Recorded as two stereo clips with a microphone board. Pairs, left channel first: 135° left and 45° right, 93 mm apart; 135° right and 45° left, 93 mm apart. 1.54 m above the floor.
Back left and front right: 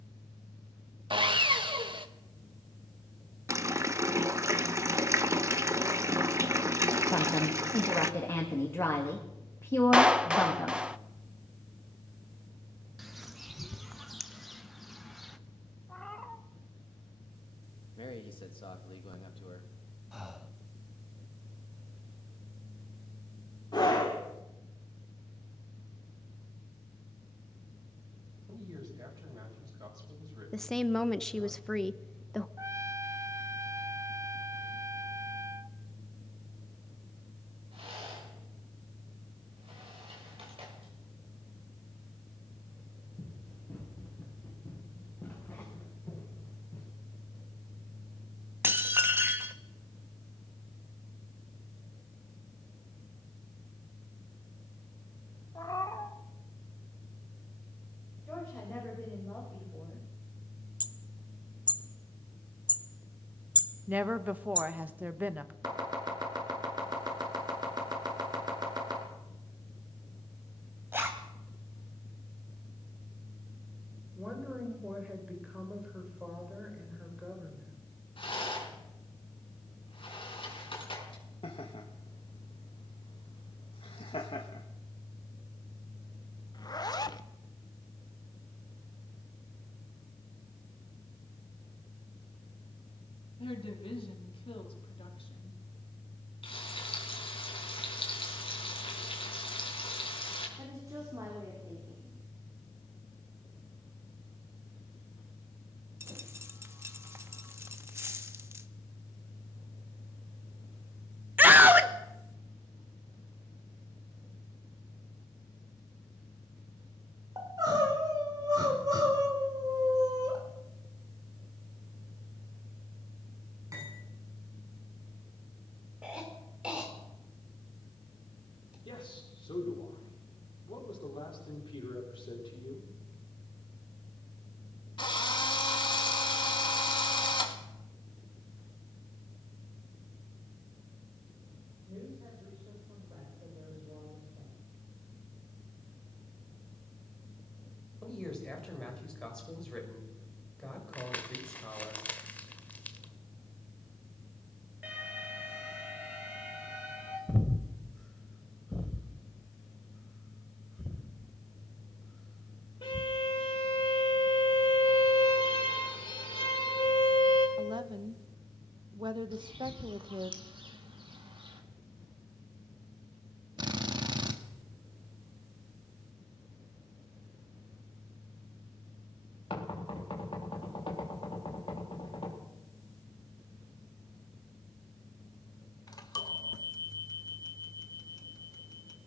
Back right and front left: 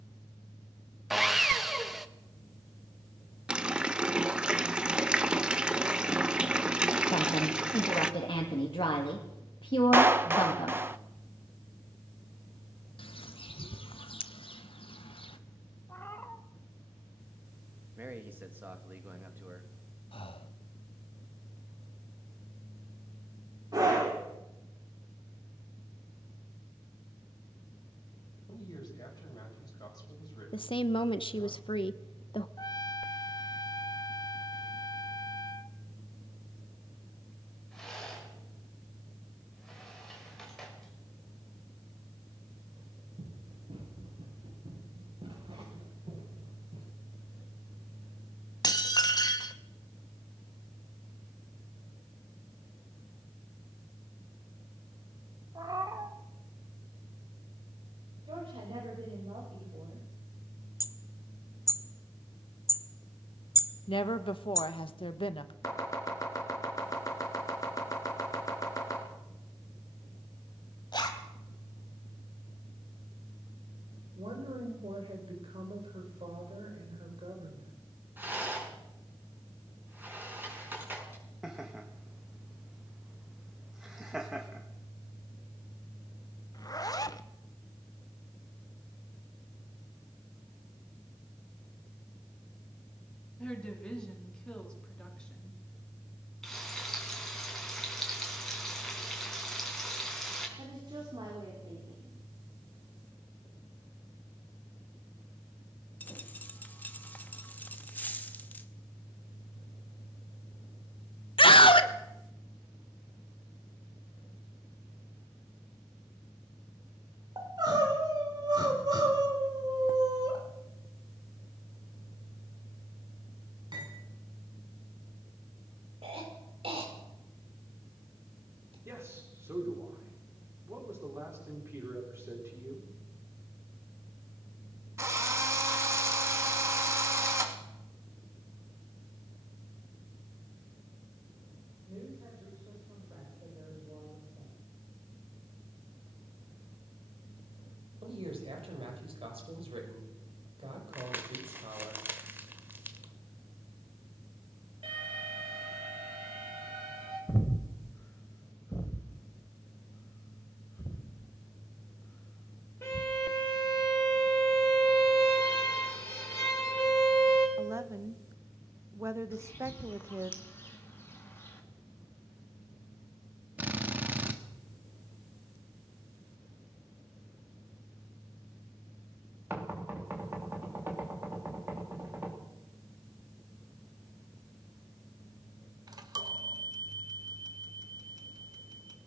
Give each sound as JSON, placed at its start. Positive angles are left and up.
{"t": 1.1, "sound": "sawing", "azimuth_deg": -40, "distance_m": 1.1}
{"t": 3.5, "sound": "a running tap", "azimuth_deg": -25, "distance_m": 0.7}
{"t": 7.1, "sound": "a woman speaking", "azimuth_deg": -165, "distance_m": 2.0}
{"t": 9.9, "sound": "a clap", "azimuth_deg": 20, "distance_m": 0.6}
{"t": 13.0, "sound": "a bird", "azimuth_deg": -135, "distance_m": 1.0}
{"t": 15.9, "sound": "a cat meowing", "azimuth_deg": -155, "distance_m": 1.3}
{"t": 18.0, "sound": "a man speaking", "azimuth_deg": 115, "distance_m": 2.0}
{"t": 20.1, "sound": "breathing", "azimuth_deg": -130, "distance_m": 0.8}
{"t": 23.7, "sound": "a scream", "azimuth_deg": 90, "distance_m": 6.0}
{"t": 28.5, "sound": "a man speaking", "azimuth_deg": -85, "distance_m": 8.0}
{"t": 30.5, "sound": "a woman speaking", "azimuth_deg": -140, "distance_m": 1.0}
{"t": 32.6, "sound": "a trumpet", "azimuth_deg": -100, "distance_m": 0.6}
{"t": 37.7, "sound": "a rattle", "azimuth_deg": -50, "distance_m": 7.0}
{"t": 43.2, "sound": "running footsteps", "azimuth_deg": 50, "distance_m": 9.0}
{"t": 48.6, "sound": "dishes clattering", "azimuth_deg": -105, "distance_m": 1.2}
{"t": 55.5, "sound": "a cat meowing", "azimuth_deg": 85, "distance_m": 2.0}
{"t": 58.3, "sound": "a woman speaking", "azimuth_deg": 55, "distance_m": 6.5}
{"t": 60.8, "sound": "hammering", "azimuth_deg": 175, "distance_m": 0.7}
{"t": 63.9, "sound": "a woman speaking", "azimuth_deg": -115, "distance_m": 1.3}
{"t": 65.6, "sound": "chopping", "azimuth_deg": -85, "distance_m": 4.0}
{"t": 70.9, "sound": "a zipper", "azimuth_deg": -105, "distance_m": 2.5}
{"t": 74.2, "sound": "a woman speaking", "azimuth_deg": 35, "distance_m": 5.5}
{"t": 78.2, "sound": "a rattle", "azimuth_deg": 115, "distance_m": 6.0}
{"t": 81.4, "sound": "laughter", "azimuth_deg": 130, "distance_m": 1.7}
{"t": 86.5, "sound": "a zipper", "azimuth_deg": 180, "distance_m": 0.8}
{"t": 93.4, "sound": "a woman speaking", "azimuth_deg": 145, "distance_m": 3.5}
{"t": 96.4, "sound": "frying", "azimuth_deg": 140, "distance_m": 4.5}
{"t": 100.6, "sound": "a woman speaking", "azimuth_deg": 10, "distance_m": 5.0}
{"t": 106.0, "sound": "a dropped coin", "azimuth_deg": -75, "distance_m": 1.0}
{"t": 111.4, "sound": "a scream", "azimuth_deg": -115, "distance_m": 1.3}
{"t": 117.4, "sound": "crying", "azimuth_deg": 0, "distance_m": 4.5}
{"t": 123.7, "sound": "cutlery clinking", "azimuth_deg": 10, "distance_m": 7.5}
{"t": 126.0, "sound": "a cough", "azimuth_deg": 35, "distance_m": 6.5}
{"t": 128.8, "sound": "a man speaking", "azimuth_deg": 110, "distance_m": 5.5}
{"t": 135.0, "sound": "a drill", "azimuth_deg": 105, "distance_m": 2.0}
{"t": 141.9, "sound": "a man speaking", "azimuth_deg": -10, "distance_m": 6.5}
{"t": 148.0, "sound": "a man speaking", "azimuth_deg": 55, "distance_m": 6.0}
{"t": 150.9, "sound": "crumpling", "azimuth_deg": 85, "distance_m": 1.4}
{"t": 154.8, "sound": "an alarm", "azimuth_deg": 30, "distance_m": 6.0}
{"t": 157.3, "sound": "breathing", "azimuth_deg": -150, "distance_m": 1.4}
{"t": 162.8, "sound": "a violin", "azimuth_deg": 160, "distance_m": 4.0}
{"t": 167.6, "sound": "a woman speaking", "azimuth_deg": -15, "distance_m": 1.2}
{"t": 169.3, "sound": "a bird", "azimuth_deg": -70, "distance_m": 2.5}
{"t": 173.6, "sound": "a drill", "azimuth_deg": -20, "distance_m": 1.5}
{"t": 179.5, "sound": "knocking", "azimuth_deg": 110, "distance_m": 3.0}
{"t": 185.9, "sound": "a chime", "azimuth_deg": 90, "distance_m": 1.1}